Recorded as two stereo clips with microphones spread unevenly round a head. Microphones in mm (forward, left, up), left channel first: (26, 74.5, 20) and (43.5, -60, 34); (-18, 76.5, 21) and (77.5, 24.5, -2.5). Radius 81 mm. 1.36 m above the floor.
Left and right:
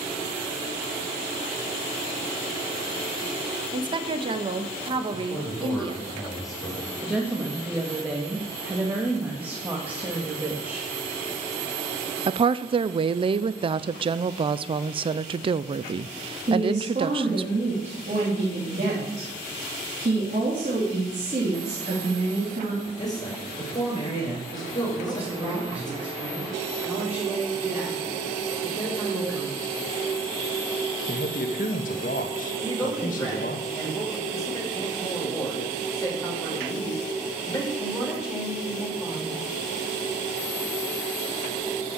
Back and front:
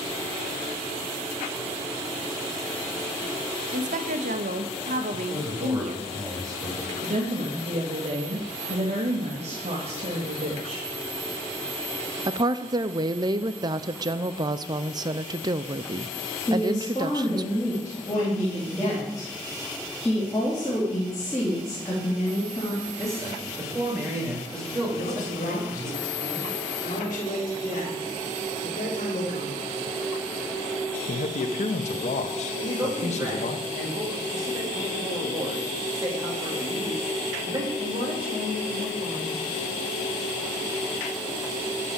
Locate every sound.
3.7 s a woman speaking: 30° right, 1.3 m
5.1 s a man speaking: 35° left, 6.5 m
7.0 s a woman speaking: 5° right, 1.8 m
12.3 s a woman speaking: 40° right, 0.5 m
16.5 s a woman speaking: 135° right, 3 m
22.8 s a man speaking: 35° left, 5.5 m
24.9 s a man speaking: 165° right, 3.5 m
31.1 s a man speaking: 140° left, 1.3 m
32.6 s a man speaking: 25° left, 5.5 m
37.8 s a woman speaking: straight ahead, 5.5 m